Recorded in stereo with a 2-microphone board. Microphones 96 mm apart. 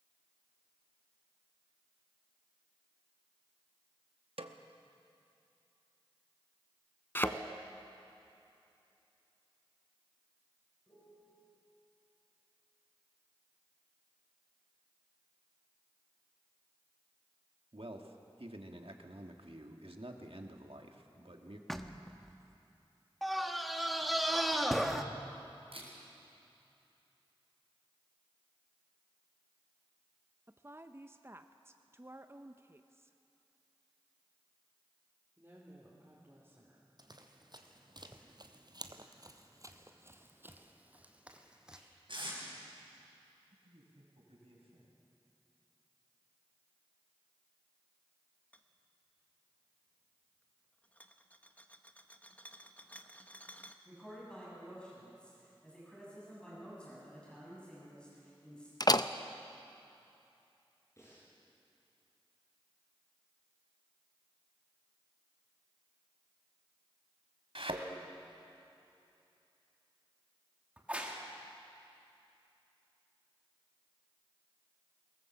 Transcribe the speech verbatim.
Wealth, even in an economic view, is not the end of life, but mere. Apply these facts to our own case. No, no, God bless her. What do you think will be a thing? Recorded by Emotions as a criticism by Mozart of Italian singers in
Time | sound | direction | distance
4.4 | a snare drum | 75° right (ahead or behind) | 1.0 m
7.2 | a thud | 20° left (ahead or behind) | 0.8 m
10.9 | a piano | 45° left (ahead or behind) | 5.5 m
17.7 | a man speaking | 75° right (ahead or behind) | 1.7 m
21.7 | knocking | 5° left (ahead or behind) | 0.9 m
23.2 | a scream | centre (ahead or behind) | 1.4 m
25.7 | a camera shutter | 80° right | 4.5 m
30.5 | a woman speaking | 25° right (ahead or behind) | 0.6 m
35.4 | a woman speaking | 25° right (ahead or behind) | 3 m
37.0 | running footsteps | 50° right (ahead or behind) | 1.7 m
42.1 | tape being pulled | 60° right (ahead or behind) | 6 m
43.5 | a man speaking | 80° right | 5.5 m
48.5 | a rattle | 15° left (ahead or behind) | 0.9 m
53.9 | a man speaking | 10° left (ahead or behind) | 7 m
58.8 | a door slam | 45° left (ahead or behind) | 0.5 m
61.0 | breathing | 30° left (ahead or behind) | 8.5 m
67.5 | a thud | 75° right (ahead or behind) | 1.7 m
70.8 | a crack | 10° right (ahead or behind) | 2 m